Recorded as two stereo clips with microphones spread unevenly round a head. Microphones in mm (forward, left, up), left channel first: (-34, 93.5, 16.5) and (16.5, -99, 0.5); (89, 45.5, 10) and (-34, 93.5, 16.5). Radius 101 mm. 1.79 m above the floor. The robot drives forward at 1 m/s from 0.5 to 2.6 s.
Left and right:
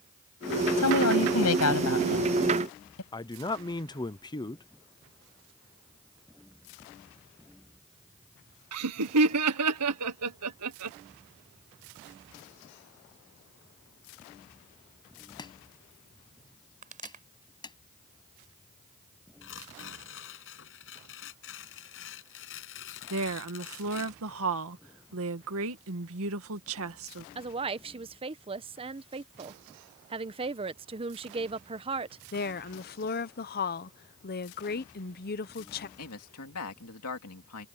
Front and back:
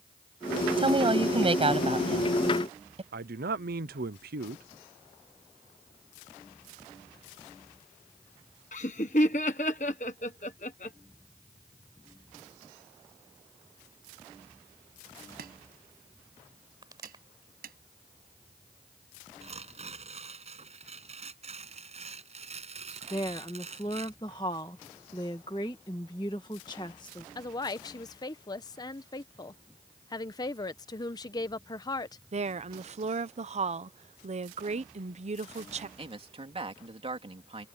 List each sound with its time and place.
0.8 s a woman speaking: 110° left; by 3.0 s 120° left
3.1 s a man speaking: 175° left
8.7 s laughter: 75° right
15.4 s chopping: 170° left
16.8 s a pop: 130° right
19.4 s tearing paper: 125° left
23.1 s a woman speaking: 95° right
27.4 s a woman speaking: 40° right
32.3 s a woman speaking: 135° left
36.0 s a man speaking: 115° left